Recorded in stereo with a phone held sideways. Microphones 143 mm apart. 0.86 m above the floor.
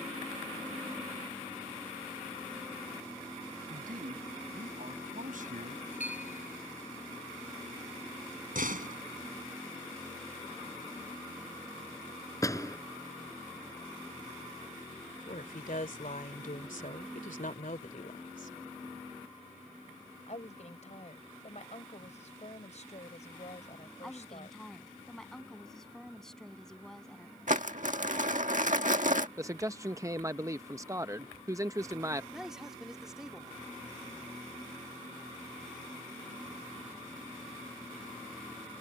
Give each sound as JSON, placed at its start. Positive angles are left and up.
{"t": 3.7, "sound": "a man speaking", "side_deg": -85}
{"t": 5.9, "sound": "a bell", "side_deg": 65}
{"t": 8.6, "sound": "a door slam", "side_deg": -80}
{"t": 12.4, "sound": "a door slam", "side_deg": 25}
{"t": 15.3, "sound": "a woman speaking", "side_deg": 75}
{"t": 20.3, "sound": "a woman speaking", "side_deg": 55}
{"t": 24.0, "sound": "a woman speaking", "side_deg": 5}
{"t": 27.5, "sound": "crumpling", "side_deg": -65}
{"t": 29.4, "sound": "a man speaking", "side_deg": -25}
{"t": 32.3, "sound": "a man speaking", "side_deg": -5}